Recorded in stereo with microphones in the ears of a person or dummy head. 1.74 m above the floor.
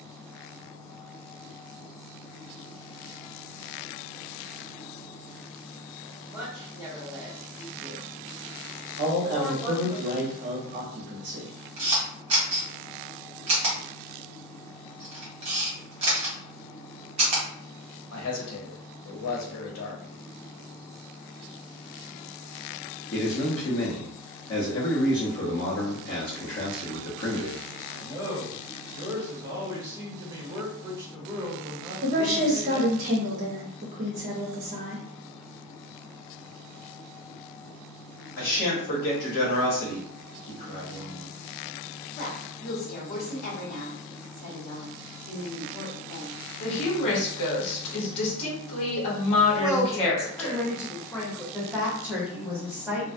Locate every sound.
6.3 s a man speaking: 15° right (ahead or behind), 1.1 m
9.0 s a man speaking: 55° right (ahead or behind), 0.8 m
11.8 s a camera shutter: 35° right (ahead or behind), 0.7 m
18.1 s a man speaking: 80° left, 0.9 m
23.1 s a man speaking: 30° left (ahead or behind), 0.8 m
27.9 s a man speaking: 20° right (ahead or behind), 1.0 m
32.0 s a woman speaking: 45° right (ahead or behind), 0.9 m
38.4 s a man speaking: 50° left (ahead or behind), 1.1 m
42.2 s a woman speaking: 45° left (ahead or behind), 1.0 m
46.6 s a woman speaking: 35° left (ahead or behind), 1.1 m
49.6 s a woman speaking: 10° left (ahead or behind), 1.0 m
51.5 s a woman speaking: 10° right (ahead or behind), 1.0 m